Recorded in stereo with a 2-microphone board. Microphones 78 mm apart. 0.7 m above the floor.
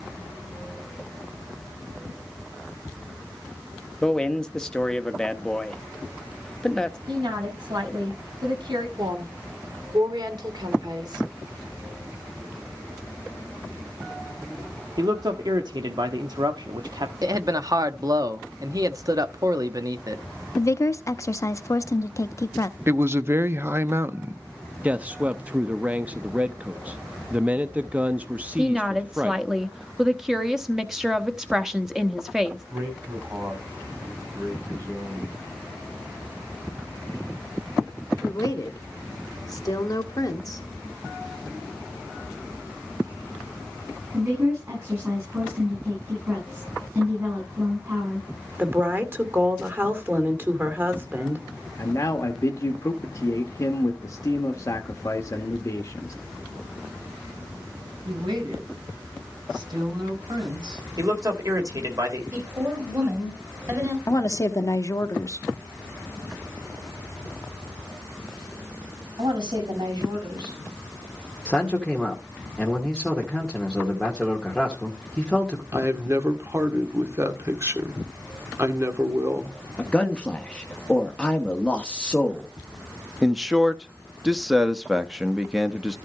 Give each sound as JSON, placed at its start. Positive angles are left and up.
{"t": 4.0, "sound": "a man speaking", "side_deg": 10, "distance_m": 0.9}
{"t": 7.1, "sound": "a woman speaking", "side_deg": -65, "distance_m": 4.5}
{"t": 9.0, "sound": "a woman speaking", "side_deg": -60, "distance_m": 2.5}
{"t": 15.0, "sound": "a man speaking", "side_deg": -65, "distance_m": 1.0}
{"t": 17.2, "sound": "a man speaking", "side_deg": -50, "distance_m": 1.0}
{"t": 20.6, "sound": "a woman speaking", "side_deg": 40, "distance_m": 0.6}
{"t": 22.9, "sound": "a man speaking", "side_deg": -30, "distance_m": 0.7}
{"t": 24.8, "sound": "a man speaking", "side_deg": -20, "distance_m": 0.5}
{"t": 28.6, "sound": "a woman speaking", "side_deg": -5, "distance_m": 0.9}
{"t": 32.7, "sound": "a man speaking", "side_deg": -35, "distance_m": 5.5}
{"t": 38.2, "sound": "a woman speaking", "side_deg": 45, "distance_m": 1.6}
{"t": 44.1, "sound": "a woman speaking", "side_deg": -30, "distance_m": 7.0}
{"t": 48.6, "sound": "a woman speaking", "side_deg": -25, "distance_m": 2.0}
{"t": 51.8, "sound": "a man speaking", "side_deg": 40, "distance_m": 1.1}
{"t": 58.0, "sound": "a woman speaking", "side_deg": -65, "distance_m": 6.0}
{"t": 61.0, "sound": "a man speaking", "side_deg": -45, "distance_m": 3.0}
{"t": 62.3, "sound": "a woman speaking", "side_deg": -35, "distance_m": 4.5}
{"t": 64.1, "sound": "a woman speaking", "side_deg": 40, "distance_m": 1.1}
{"t": 69.2, "sound": "a woman speaking", "side_deg": -65, "distance_m": 5.0}
{"t": 71.5, "sound": "a man speaking", "side_deg": 5, "distance_m": 2.0}
{"t": 75.7, "sound": "a woman speaking", "side_deg": -35, "distance_m": 1.7}
{"t": 79.8, "sound": "a man speaking", "side_deg": 10, "distance_m": 1.2}
{"t": 83.2, "sound": "a man speaking", "side_deg": -10, "distance_m": 0.7}